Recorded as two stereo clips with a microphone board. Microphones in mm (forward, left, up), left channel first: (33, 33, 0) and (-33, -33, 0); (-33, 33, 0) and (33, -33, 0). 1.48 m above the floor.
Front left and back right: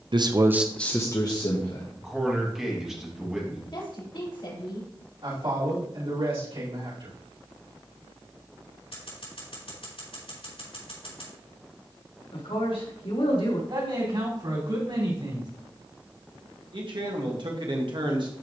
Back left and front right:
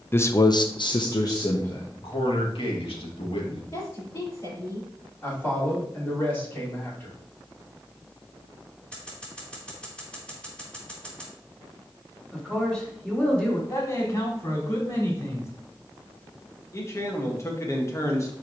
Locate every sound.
0.1 s a man speaking: 160° right, 0.9 m; by 1.8 s 80° left, 1.7 m
1.9 s a man speaking: 140° left, 2.5 m
3.7 s a woman speaking: 85° left, 5 m
5.2 s a man speaking: 155° right, 5 m
8.9 s scissors: 55° left, 4 m
12.3 s a man speaking: 50° left, 3.5 m
13.7 s a man speaking: 170° right, 5 m
16.7 s a man speaking: 170° right, 2.0 m